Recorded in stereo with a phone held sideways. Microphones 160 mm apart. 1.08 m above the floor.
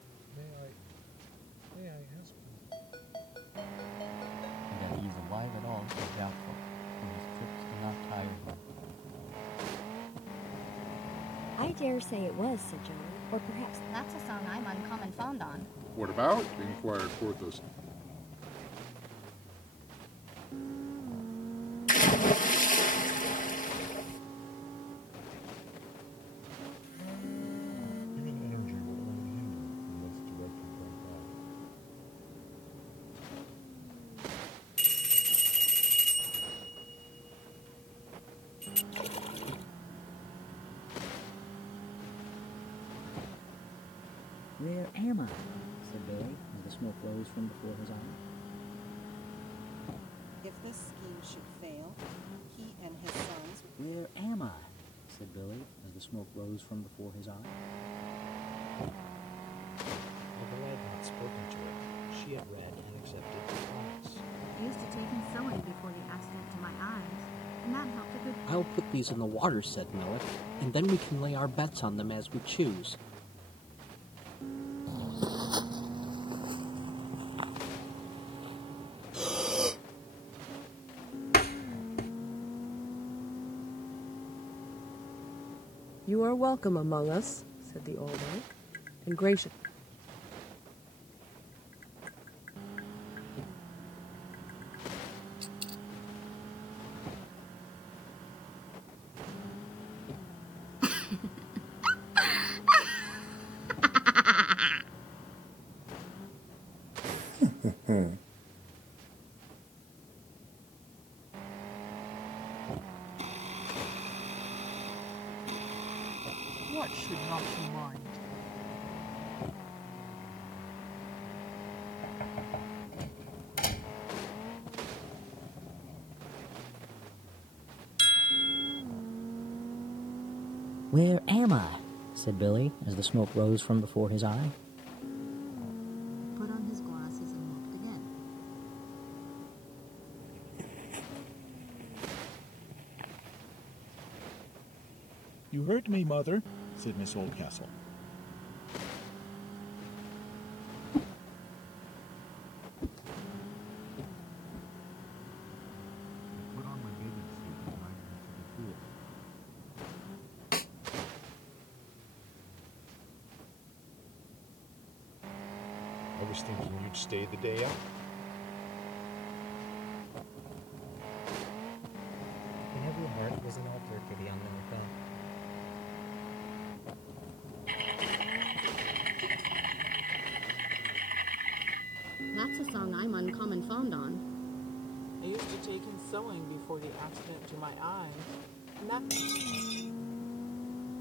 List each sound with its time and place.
0.3 s a man speaking: 80° right
2.7 s a ringtone: 30° left (ahead or behind)
4.7 s a man speaking: 35° right (ahead or behind)
11.6 s a woman speaking: 45° left (ahead or behind)
13.9 s a woman speaking: centre (ahead or behind)
16.0 s a man speaking: 5° left (ahead or behind)
21.9 s a splash: 55° left (ahead or behind)
26.8 s a phone buzzing: 75° left (ahead or behind)
28.2 s a man speaking: 65° left (ahead or behind)
34.8 s a bell: 5° left (ahead or behind)
38.9 s a splash: 45° left (ahead or behind)
44.6 s a man speaking: 70° left (ahead or behind)
50.4 s a woman speaking: 40° right (ahead or behind)
53.8 s a man speaking: 35° left (ahead or behind)
60.4 s a man speaking: 45° right (ahead or behind)
64.5 s a woman speaking: 15° left (ahead or behind)
68.5 s a man speaking: 35° left (ahead or behind)
74.9 s footsteps: 25° right (ahead or behind); by 79.0 s 35° right (ahead or behind)
79.1 s breathing: 5° right (ahead or behind)
81.3 s a door slam: 80° left
86.1 s a woman speaking: 20° left (ahead or behind)
88.5 s tapping: 70° left (ahead or behind)
95.4 s a dropped coin: 35° right (ahead or behind)
100.8 s a giggle: 5° right (ahead or behind)
107.0 s laughter: 50° right (ahead or behind)
113.1 s a blender: 45° right (ahead or behind)
116.7 s a woman speaking: 5° right (ahead or behind)
122.0 s knocking: 75° left (ahead or behind)
128.0 s a chime: 35° left (ahead or behind)
130.9 s a man speaking: 30° right (ahead or behind)
136.2 s a woman speaking: 25° right (ahead or behind)
140.2 s footsteps: 55° right (ahead or behind); by 145.4 s 60° right (ahead or behind)
145.5 s a man speaking: 45° left (ahead or behind)
150.9 s a whoosh: 25° left (ahead or behind)
156.4 s a man speaking: 20° right (ahead or behind)
160.5 s a snare drum: 70° left (ahead or behind)
166.2 s a man speaking: 45° right (ahead or behind)
172.7 s a man speaking: 80° left
177.7 s typing on a keyboard: 65° right (ahead or behind)
182.3 s a woman speaking: 30° right (ahead or behind)
185.2 s a woman speaking: 35° right (ahead or behind)
189.1 s dishes clattering: 45° left (ahead or behind)